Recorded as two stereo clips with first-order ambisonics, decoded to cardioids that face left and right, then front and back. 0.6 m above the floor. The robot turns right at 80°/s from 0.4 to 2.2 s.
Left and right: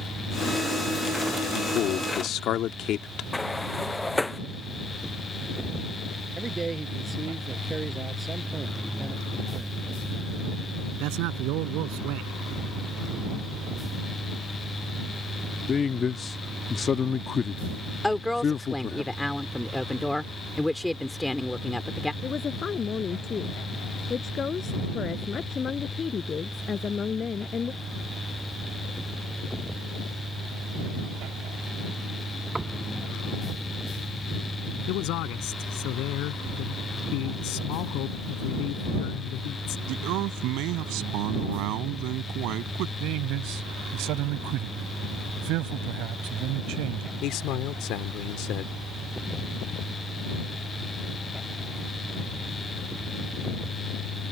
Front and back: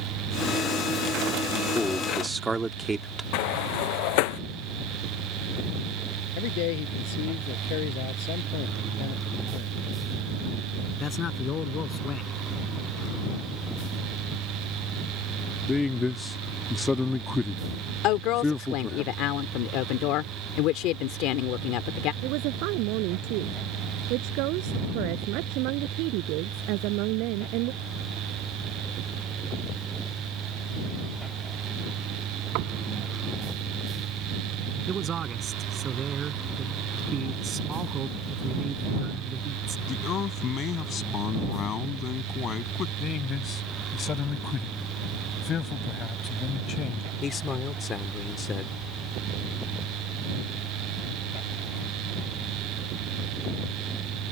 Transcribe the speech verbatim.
Oh, the scarlet cape. Every day he conceives or carries out some plan to benefit the planet. That's not the old wolf's way. Saying this, he suddenly quitted. Oh, girls explained to Eva Allen from the open door, in which she had been standing looking up at the gap. It was a fine morning, too, which goes for as much among the katydids as among men and... It was August, so there could be small hope of relief for the heat. The earth may have spun round and quite quick. Saying this, he suddenly quitted. Fearful, perhaps, of any change. He smiled sadly and said,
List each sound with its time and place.
1.5 s a man speaking: 55° left; by 3.2 s 110° left
3.3 s a sliding door: 5° left
6.4 s a man speaking: 15° right
11.0 s a man speaking: 60° right
15.7 s a man speaking: 65° left
18.0 s a woman speaking: 5° left
22.2 s a woman speaking: 155° left
32.5 s knocking: 170° right
34.9 s a man speaking: 120° left
39.9 s a man speaking: 60° right
43.0 s a man speaking: 60° right
47.2 s a man speaking: 65° left